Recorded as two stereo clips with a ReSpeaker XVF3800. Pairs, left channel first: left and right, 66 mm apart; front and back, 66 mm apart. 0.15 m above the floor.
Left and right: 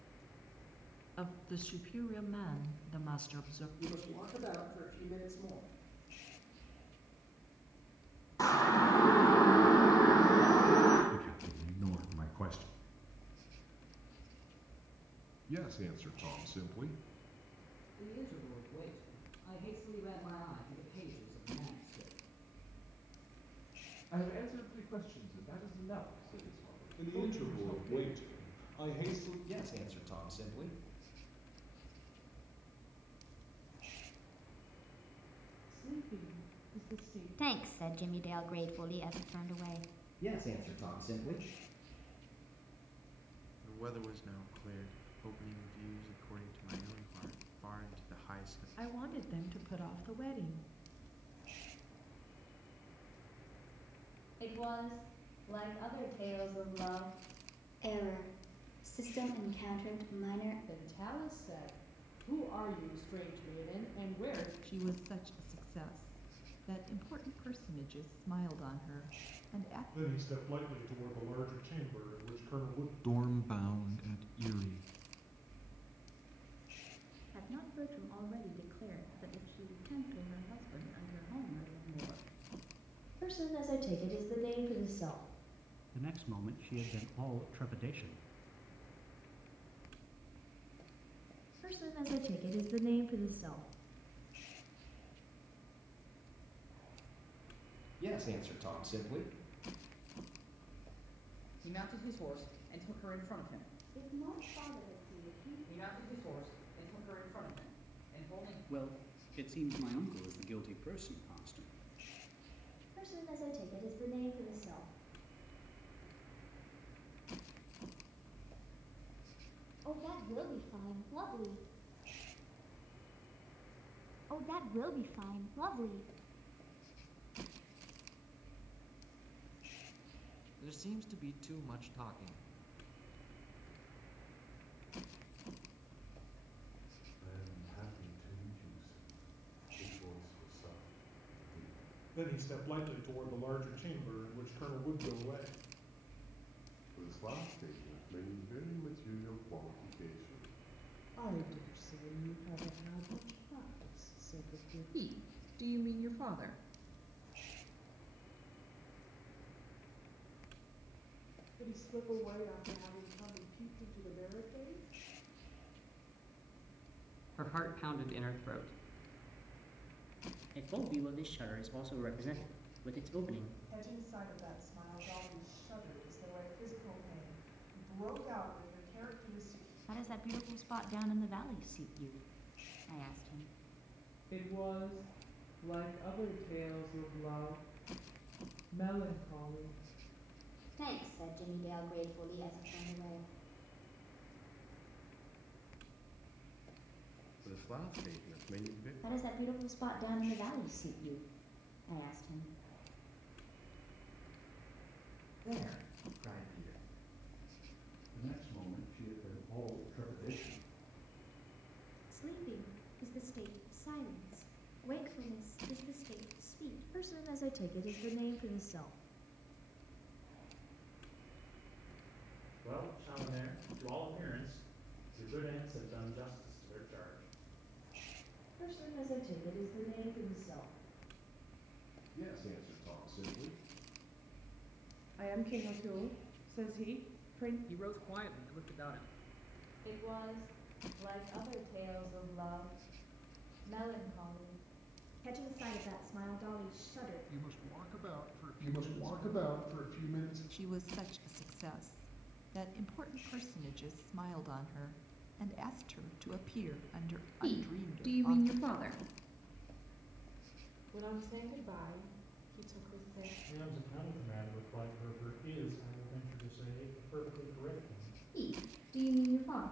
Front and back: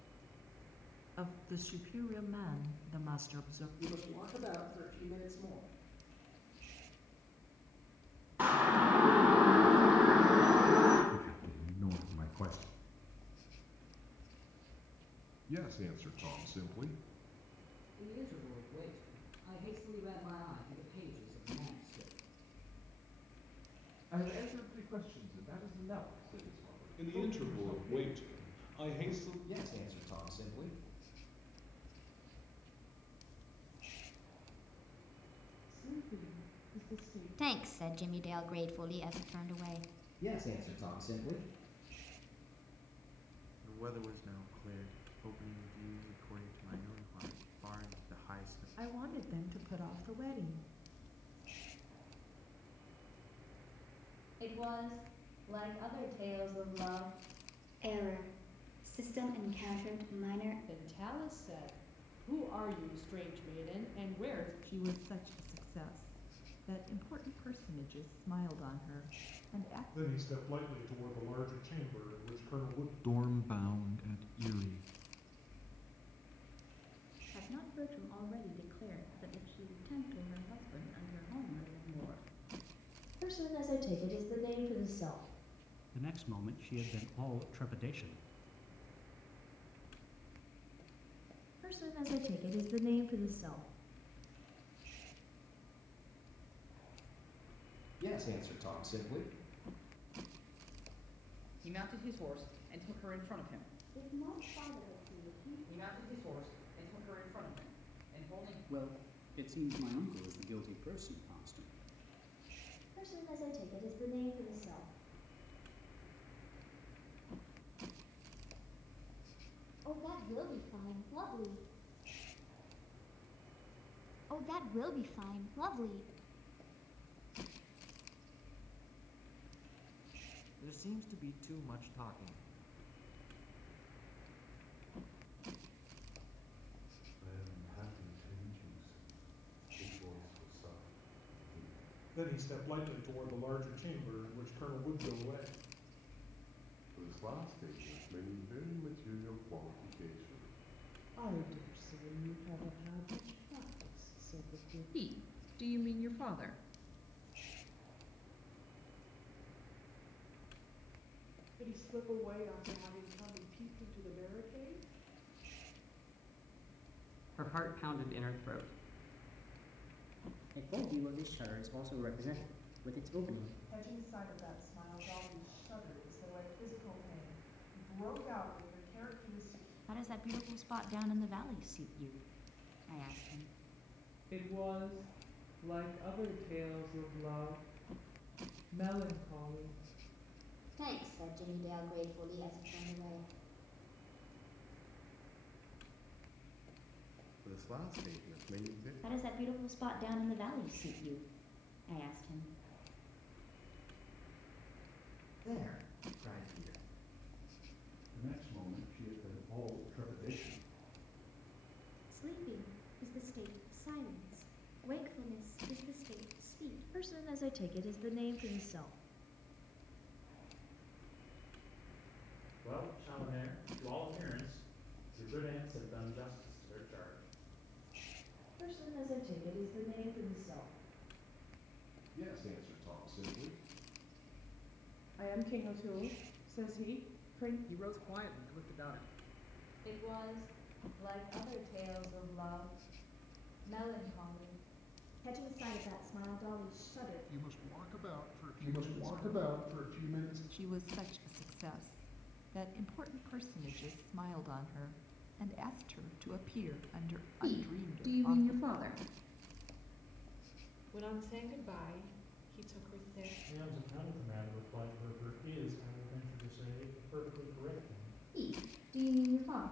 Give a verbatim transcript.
Of the superior man, the master observed. You must walk about for a few minutes more. Ignoring my question. Yes, answered Tom simply. In the interval of waiting, I hastily ran my eye through the pages of the manuscript. I have answered three questions, and that is enough, said his father. In the interval of waiting, I hastily... Yes, answered Tom simply. Sleeping is the state... Thanks, said Jimmie Dale gratefully as he turned away. Yes, answered Tom simply. The weather was now clear, opening views according to my own heart, far into the Hyacinth. I wanted them to put off the wedding. It was, like other tales of love, error. System encountered minor... Then Talus said, "Who are you, strange maiden, and where..." She was such a success that important personages smiled on her and acted. Then he stepped lightly toward the larger chamber in which Colonel Wood... Storm-bound and eerie. Had not Bertram already declared that if she would tend to her husband and her home a little more? Person, as I take it, is the name for the self. The next moment she had been all trepidation. Person, as I take it, is the name for the self. Yes, answered Tom simply. He mounted his horse and took her in front of him. If my father had seen it, he... He mounted his horse and took her in front of him, and holding... Well, it seems my uncle is the guilty person, Constant. Person, as I take it, is the name for the self. Oh, that will be fine. Lovely. Oh, that will be fine. Lovely. There seems to be too much talking. I am happy to meet you, sir. His voice was soft and deep. Then he stepped lightly toward the larger chamber in which Colonel Woodville lay. This last statement made very material qualification. I dare say you haven't had much practice, said the quick. He? Do you mean your father? Did he slip away after having come and peeked into the barricade? Her heart pounded in her throat. A full view of this shutter is also represented, with its opening. Catching sight of that smile, Dolly shuddered as though at physical pain, broke out with her characteristic... How does that beautiful spot down in the valley suit you? I asked him. It was, like other tales of love, melancholy. Thanks, said Jimmie Dale gratefully as he turned away. This last statement made very... How does that beautiful spot down in the valley suit you? I asked him. There, cried Peter. The next moment she had been all trepidation. Sleeping is the state of silence. Wakefulness is the state of speech. Person, as I take it, is the name for the self. Well, Chalaner, to all appearance, your good aunts have done justice to their charge. Person, as I take it, is the name for the self. Yes, answered Tom simply. I am King O'Toole, says he. Pray. He rose quietly and looked about him. It was, like other tales of love, melancholy. Catching sight of that smile, Dolly shuddered. You must walk about for a few minutes. You must walk about for a few minutes. She was such a success that important personages smiled on her and asked her to appear under undreamed of. Do you mean your father? When I was saying goodbye, he took her thick. I am entitled to matter, replied Herbert, is, I will venture to say, a perfectly correct one. He? Do you mean your father?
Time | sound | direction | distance
1.2 | a woman speaking | 150° left | 1.6 m
3.8 | a man speaking | 50° left | 5.5 m
8.4 | a siren | 120° left | 3 m
11.1 | a man speaking | 15° left | 1.7 m
15.5 | a man speaking | 145° right | 1.4 m
18.0 | a man speaking | 145° left | 6.5 m
24.1 | a man speaking | 110° left | 7.5 m
27.0 | a man speaking | 85° left | 4.5 m
29.5 | a man speaking | straight ahead | 5 m
35.7 | a woman speaking | 15° right | 4 m
37.4 | a woman speaking | 100° left | 1.1 m
40.2 | a man speaking | 30° left | 3 m
43.6 | a man speaking | 170° right | 1.5 m
48.8 | a woman speaking | 150° left | 1.8 m
54.4 | a woman speaking | 135° left | 7 m
57.8 | a woman speaking | 120° left | 3.5 m
60.7 | a woman speaking | 90° left | 4.5 m
64.6 | a woman speaking | 20° left | 1.2 m
69.9 | a man speaking | 30° right | 6 m
73.0 | a man speaking | 30° left | 1.1 m
77.3 | a woman speaking | 50° right | 2.5 m
83.2 | a woman speaking | 15° left | 5 m
85.9 | a man speaking | 80° right | 1.2 m
91.6 | a woman speaking | 135° right | 1.9 m
98.0 | a man speaking | 20° right | 5 m
101.6 | a man speaking | 110° left | 3 m
104.0 | a woman speaking | 30° right | 4 m
105.7 | a man speaking | 140° left | 6.5 m
108.7 | a man speaking | 165° left | 2.5 m
113.0 | a woman speaking | 15° right | 7.5 m
119.8 | a woman speaking | 10° right | 4.5 m
124.3 | a woman speaking | 95° right | 1.2 m
130.6 | a man speaking | 15° right | 1.4 m
137.2 | a man speaking | 120° left | 9 m
142.2 | a man speaking | 40° left | 4 m
147.0 | a man speaking | 115° left | 4.5 m
151.2 | a woman speaking | 125° left | 4 m
154.9 | a woman speaking | 75° right | 2.0 m
161.6 | a woman speaking | 105° left | 4 m
167.4 | a man speaking | 30° left | 1.7 m
170.6 | a man speaking | 170° right | 2 m
173.7 | a woman speaking | 55° right | 8.5 m
179.9 | a woman speaking | 125° left | 1.2 m
184.3 | a woman speaking | 110° left | 2.5 m
190.8 | a woman speaking | 145° left | 5.5 m
197.4 | a man speaking | 150° left | 2 m
199.0 | a woman speaking | 70° left | 3 m
205.4 | a man speaking | 25° right | 9 m
208.1 | a man speaking | 110° left | 5.5 m
212.1 | a woman speaking | 130° left | 2.5 m
216.9 | a woman speaking | 70° left | 1.5 m
222.6 | a man speaking | 55° right | 8 m
228.6 | a woman speaking | 105° left | 6.5 m
232.2 | a man speaking | 95° left | 4 m
235.2 | a woman speaking | 30° right | 3.5 m
237.7 | a man speaking | 35° left | 1.8 m
239.8 | a woman speaking | 35° right | 5 m
245.2 | a woman speaking | 15° right | 3 m
247.3 | a man speaking | 70° right | 1.7 m
248.6 | a man speaking | 125° left | 5.5 m
250.5 | a woman speaking | 150° right | 1.0 m
257.4 | a woman speaking | 165° left | 3 m
260.9 | a woman speaking | 85° right | 3 m
263.4 | a man speaking | 140° left | 7.5 m
268.3 | a woman speaking | 130° left | 6 m